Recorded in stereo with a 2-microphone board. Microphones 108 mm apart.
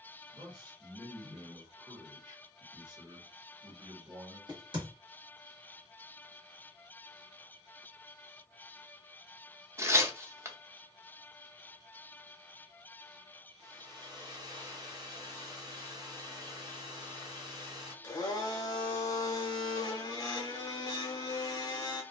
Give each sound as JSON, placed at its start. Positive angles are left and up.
{"t": 0.3, "sound": "a man speaking", "side_deg": -15, "distance_m": 1.0}
{"t": 4.5, "sound": "a crack", "side_deg": -45, "distance_m": 1.2}
{"t": 9.8, "sound": "tearing paper", "side_deg": -25, "distance_m": 0.5}
{"t": 13.6, "sound": "a hair dryer", "side_deg": -40, "distance_m": 0.9}
{"t": 18.0, "sound": "a blender", "side_deg": 35, "distance_m": 0.9}